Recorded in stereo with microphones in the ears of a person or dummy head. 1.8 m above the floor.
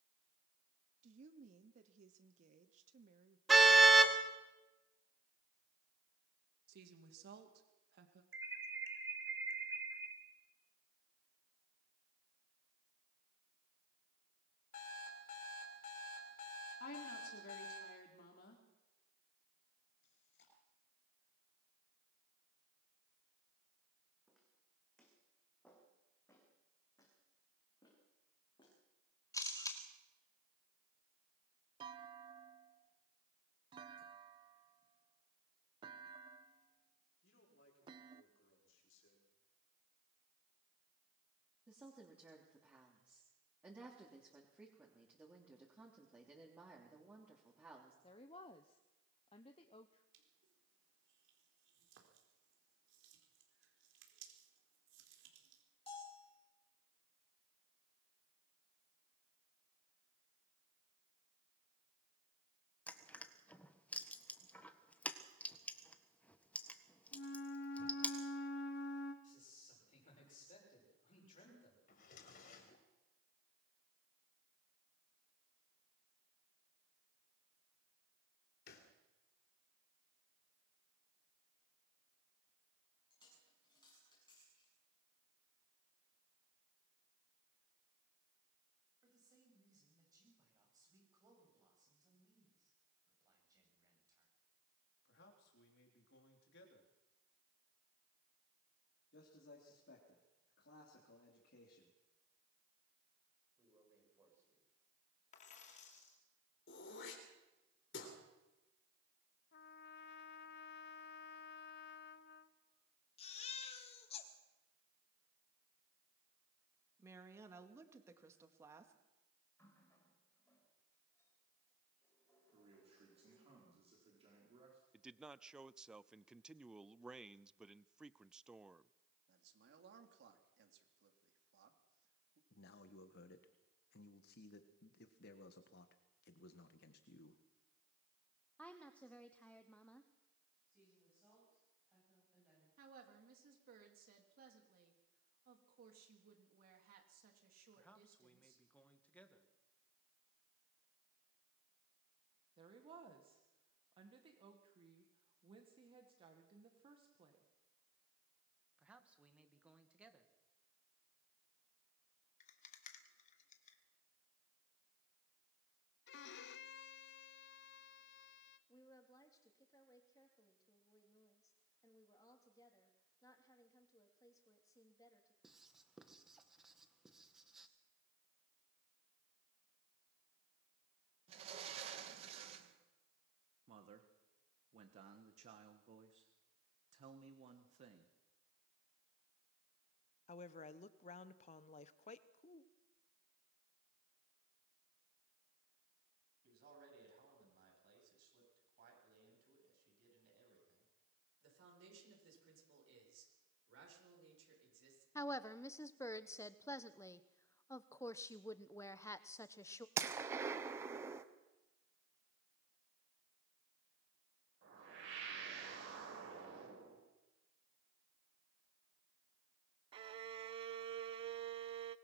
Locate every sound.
1.0 s a woman speaking: 45° right (ahead or behind), 1.0 m
3.5 s a car horn: 5° left (ahead or behind), 2 m
6.7 s a woman speaking: 65° right (ahead or behind), 2.5 m
8.3 s an alarm: 80° right, 4.5 m
14.7 s an alarm clock: 55° left (ahead or behind), 2.5 m
16.8 s a woman speaking: 65° left (ahead or behind), 3.5 m
20.0 s chewing: 75° left (ahead or behind), 6.5 m
24.3 s footsteps: centre (ahead or behind), 6 m; by 28.7 s 30° left (ahead or behind), 8 m
29.3 s a camera shutter: 25° left (ahead or behind), 2 m
31.8 s a clunk: 30° right (ahead or behind), 1.1 m
37.2 s a man speaking: 85° left, 5.5 m
41.7 s a woman speaking: 10° right (ahead or behind), 3 m
48.0 s a woman speaking: 35° left (ahead or behind), 1.0 m
50.1 s crushing: 75° right (ahead or behind), 4.5 m
55.9 s a bell: 30° left (ahead or behind), 6 m
62.9 s crushing: 10° left (ahead or behind), 1.6 m
67.1 s a flute: 70° left (ahead or behind), 1.9 m
69.2 s a man speaking: 45° left (ahead or behind), 7.5 m
71.9 s a drawer: 55° left (ahead or behind), 3 m
78.7 s a thud: 60° left (ahead or behind), 2.5 m
83.1 s a dropped coin: 30° left (ahead or behind), 8 m
89.0 s a man speaking: 25° right (ahead or behind), 8 m
95.0 s a man speaking: 80° left, 3.5 m
99.1 s a man speaking: 75° left (ahead or behind), 3 m
103.6 s a man speaking: 15° right (ahead or behind), 8 m
105.3 s a dropped coin: 50° left (ahead or behind), 2 m
106.7 s throat clearing: 70° left (ahead or behind), 3.5 m
109.5 s a trumpet: 70° left (ahead or behind), 0.9 m
113.2 s a baby crying: 40° left (ahead or behind), 1.9 m
117.0 s a woman speaking: 15° right (ahead or behind), 2 m
119.6 s a running tap: 15° left (ahead or behind), 5.5 m
122.5 s a man speaking: 35° right (ahead or behind), 4.5 m
124.9 s a man speaking: 5° right (ahead or behind), 0.5 m
129.3 s a man speaking: 65° right (ahead or behind), 3 m
132.5 s a man speaking: 70° left (ahead or behind), 1.6 m
138.6 s a woman speaking: 10° left (ahead or behind), 1.0 m
140.7 s a woman speaking: 10° right (ahead or behind), 9 m
142.8 s a woman speaking: 55° right (ahead or behind), 3.5 m
147.7 s a man speaking: 10° left (ahead or behind), 1.9 m
152.6 s a woman speaking: 30° right (ahead or behind), 2 m
158.8 s a man speaking: 5° right (ahead or behind), 1.9 m
162.4 s a rattle: 50° left (ahead or behind), 1.4 m
166.1 s a violin: 75° left (ahead or behind), 0.6 m
168.7 s a woman speaking: 20° left (ahead or behind), 3 m
175.4 s writing: centre (ahead or behind), 1.3 m
181.3 s a sliding door: 40° right (ahead or behind), 2 m
183.7 s a man speaking: 40° right (ahead or behind), 1.4 m
190.3 s a woman speaking: 45° left (ahead or behind), 0.9 m
196.4 s a man speaking: 60° right (ahead or behind), 9.5 m
201.4 s a man speaking: 80° right, 8.5 m
205.2 s a woman speaking: 20° left (ahead or behind), 1.0 m
210.0 s a gunshot: 15° right (ahead or behind), 1.1 m
214.6 s a whoosh: 80° right, 8 m
219.9 s a violin: 30° right (ahead or behind), 0.6 m